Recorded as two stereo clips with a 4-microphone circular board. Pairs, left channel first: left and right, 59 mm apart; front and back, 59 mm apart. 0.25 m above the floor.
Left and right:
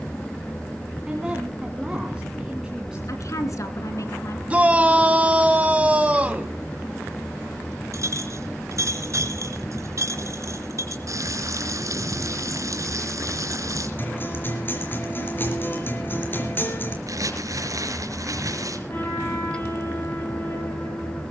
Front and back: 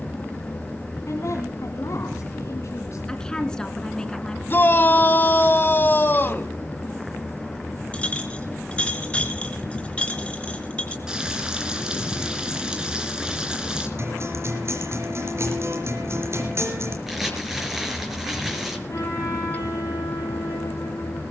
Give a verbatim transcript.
And then, at last, I can stop when I make up my mind. Goal!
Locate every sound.
1.1 s a woman speaking: 15° right, 2.5 m
3.1 s a woman speaking: 75° left, 2 m
4.5 s a shout: 35° right, 1.9 m
7.9 s a clink: 70° right, 2.5 m
11.1 s frying: 105° right, 3 m
14.0 s a guitar: 140° left, 4 m
17.1 s crumpling: 90° right, 5 m
18.9 s a trumpet: 40° left, 9.5 m